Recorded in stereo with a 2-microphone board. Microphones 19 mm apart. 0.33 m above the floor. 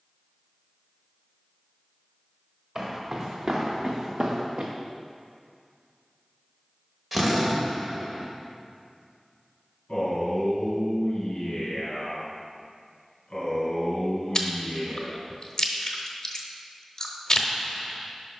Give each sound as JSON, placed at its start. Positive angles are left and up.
{"t": 2.8, "sound": "footsteps", "side_deg": -35, "distance_m": 1.9}
{"t": 7.1, "sound": "a drill", "side_deg": -10, "distance_m": 1.3}
{"t": 9.9, "sound": "a man speaking", "side_deg": 50, "distance_m": 2.5}
{"t": 14.3, "sound": "chewing", "side_deg": 30, "distance_m": 0.8}